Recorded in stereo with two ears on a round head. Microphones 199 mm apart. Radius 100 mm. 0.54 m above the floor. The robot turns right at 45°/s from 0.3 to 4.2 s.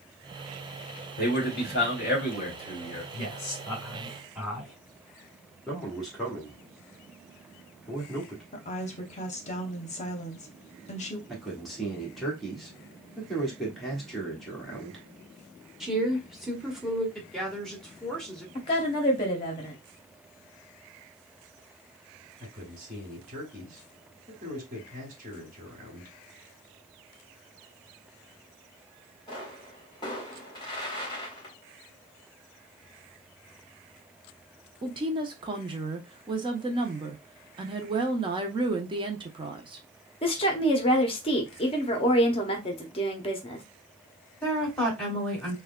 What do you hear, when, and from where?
1.2 s a man speaking: 70° left, 1.8 m; by 3.0 s 155° left, 1.8 m
3.1 s a man speaking: 140° left, 2.5 m; by 4.8 s 175° right, 2.5 m
5.7 s a man speaking: centre (ahead or behind), 1.1 m
8.5 s a woman speaking: 35° left (ahead or behind), 0.8 m
11.3 s a man speaking: centre (ahead or behind), 1.5 m
15.8 s a woman speaking: centre (ahead or behind), 1.0 m
17.1 s a woman speaking: 5° left (ahead or behind), 1.5 m
18.6 s a woman speaking: 25° left (ahead or behind), 0.9 m
22.4 s a man speaking: 40° right (ahead or behind), 1.8 m
29.3 s a pop: 20° left (ahead or behind), 1.9 m
34.8 s a woman speaking: 25° right (ahead or behind), 0.6 m
40.2 s a woman speaking: 25° left (ahead or behind), 0.7 m
44.4 s a woman speaking: 5° left (ahead or behind), 2 m